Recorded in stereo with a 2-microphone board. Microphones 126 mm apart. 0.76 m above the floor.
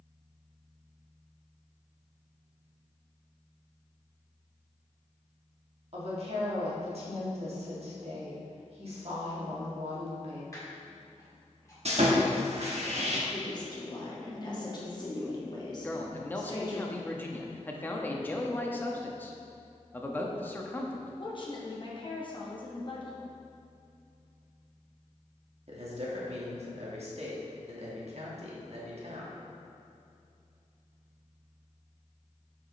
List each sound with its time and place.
5.9 s a woman speaking: 55° right (ahead or behind), 1.8 m
10.5 s a squeak: 25° left (ahead or behind), 1.6 m
11.8 s sawing: 55° right (ahead or behind), 1.0 m
13.3 s a woman speaking: 35° left (ahead or behind), 1.4 m
15.8 s a man speaking: 15° left (ahead or behind), 0.8 m
21.2 s a woman speaking: 40° left (ahead or behind), 1.1 m
25.7 s a man speaking: 55° right (ahead or behind), 1.4 m